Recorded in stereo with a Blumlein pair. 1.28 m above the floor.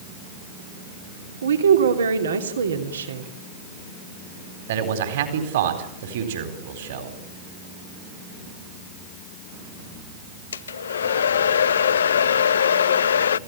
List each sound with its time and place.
1.4 s a woman speaking: 70° right, 2.5 m
4.7 s a man speaking: 55° right, 4.5 m
10.5 s a hair dryer: 65° left, 0.6 m